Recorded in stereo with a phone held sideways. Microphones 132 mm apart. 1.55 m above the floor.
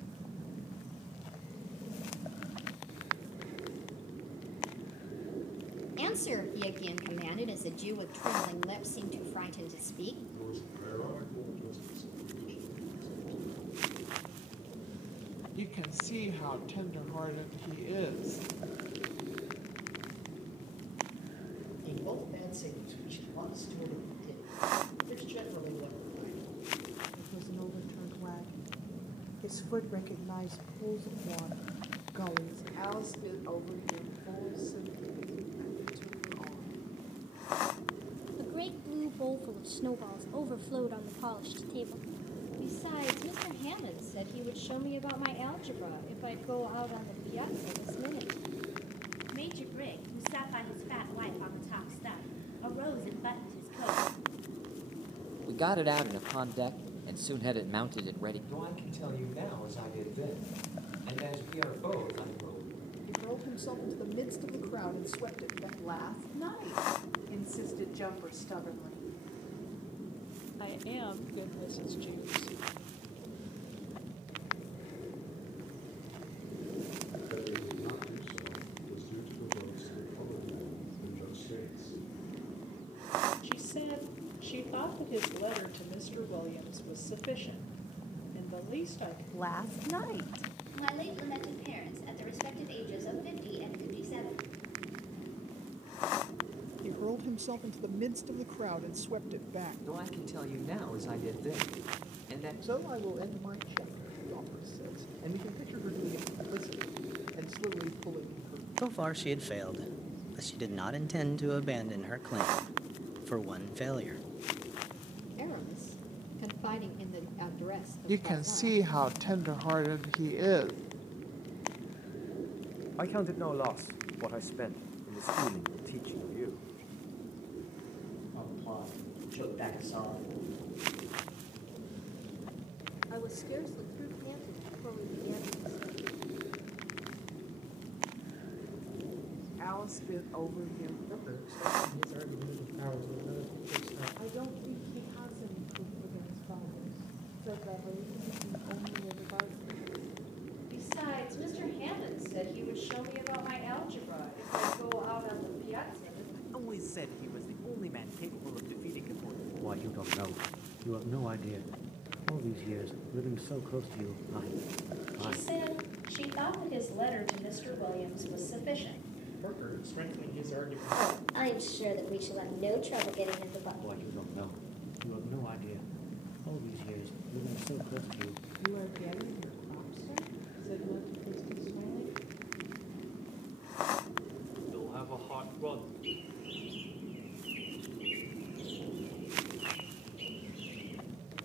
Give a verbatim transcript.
Answer, he again commanded, as the Jew with trembling lips seemed too frightened to speak. You can see how tender-hearted he is. In both bad sailors which once to overtake, there's generally one right. It was an overturned wagon. His foot recognized pools of water, gullies. Al stood over him, full of sympathy, and took her arm. A great blue bowl full of snowballs overflowed on the polished table. Besides, Mister Hammond said he would show me about my algebra if I'd go out on the piazza this minute. Major Brigg, who sat by his fat wife on the top step, arose and buttoned his coat. We got it out and upon deck, and soon had it mounted and ready. No, I can tell you now as I did then. And as we are both, I will. He rolled himself into the midst of the crowd and swept it back. Last night, insisted Jumper stubbornly. I am good Missus James. She said she thought that his letter to Mister Williams was sufficient, and the least I could. Last night. My late lamented parents, at the respective ages of fifty and fifty-seven. He hurled himself into the midst of the crowd and swept it back. No, I can tell you now as I did then. And that. So I will end my chapter, the author says, and we can picture her doing it implicitly and slowly pulling her. So far she had failed, but she did not intend to abandon her claim for one failure. Aramis, confiding in the address of You can Hazan, see how tender-hearted he is. I count it no loss what I spent in the schooling and teaching of you. Choked back a sob. I was scarcely through panting before we began to discuss. Alice bit over him. His argument powers of another I don't think he has any proof within his followers, said Beverly, only in regard to. Besides, Mister Hammond said he would show me about my algebra if I go out on the piazza. I always said he was the only man capable of defeating him. Why, you don't know. You have no idea. All these years, living so close to you, I... I... She said she thought that his letter to Mister Williams was sufficient. Parker, strengthening his argument. Oh, I'm sure that we shall have no trouble getting him to buy. Why, you don't know. You have no idea. All these years, living so close to you. You are getting your crops, sir? Said Monte Cristo, smiling. You'll have a hot run.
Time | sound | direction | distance
6.0 | a woman speaking | 55° left (ahead or behind) | 2.0 m
10.3 | a man speaking | 85° left | 6 m
15.6 | a woman speaking | 55° left (ahead or behind) | 1.5 m
21.8 | a man speaking | 70° left (ahead or behind) | 6.5 m
27.2 | a woman speaking | 30° left (ahead or behind) | 1.9 m
32.7 | a woman speaking | 35° left (ahead or behind) | 3 m
38.4 | a woman speaking | 35° right (ahead or behind) | 1.0 m
42.6 | a woman speaking | 50° left (ahead or behind) | 2.5 m
49.3 | a woman speaking | 80° left | 3 m
55.5 | a man speaking | 35° right (ahead or behind) | 0.8 m
58.5 | a man speaking | 45° left (ahead or behind) | 8 m
63.1 | a woman speaking | 40° left (ahead or behind) | 1.4 m
65.8 | a woman speaking | 25° left (ahead or behind) | 3.5 m
70.6 | a woman speaking | 40° left (ahead or behind) | 0.9 m
77.3 | a man speaking | 55° left (ahead or behind) | 5 m
83.4 | a woman speaking | 65° left (ahead or behind) | 3.5 m
89.3 | a woman speaking | 20° left (ahead or behind) | 0.8 m
90.7 | a woman speaking | 65° left (ahead or behind) | 8 m
96.8 | a woman speaking | 60° right (ahead or behind) | 0.5 m
99.9 | a man speaking | centre (ahead or behind) | 3 m
102.6 | a man speaking | 35° right (ahead or behind) | 2.0 m
108.8 | a man speaking | centre (ahead or behind) | 0.5 m
115.4 | a woman speaking | 60° left (ahead or behind) | 2.5 m
118.1 | a woman speaking | 30° right (ahead or behind) | 0.7 m
123.0 | a man speaking | 20° left (ahead or behind) | 1.0 m
128.3 | a man speaking | 70° left (ahead or behind) | 9 m
133.1 | a woman speaking | 25° left (ahead or behind) | 1.4 m
139.6 | a woman speaking | 20° left (ahead or behind) | 1.6 m
141.1 | a man speaking | 30° right (ahead or behind) | 4.5 m
144.2 | a woman speaking | 30° right (ahead or behind) | 2 m
150.7 | a woman speaking | 55° left (ahead or behind) | 6 m
156.3 | a man speaking | 20° left (ahead or behind) | 1.0 m
159.6 | a man speaking | 10° right (ahead or behind) | 0.9 m
165.2 | a woman speaking | 80° left | 9.5 m
169.4 | a man speaking | 85° left | 4.5 m
171.0 | a woman speaking | 55° left (ahead or behind) | 5 m
173.8 | a man speaking | 70° left (ahead or behind) | 1.8 m
178.6 | a woman speaking | 55° left (ahead or behind) | 1.6 m
184.7 | a man speaking | 10° left (ahead or behind) | 4 m
186.0 | a bird | 50° left (ahead or behind) | 2.5 m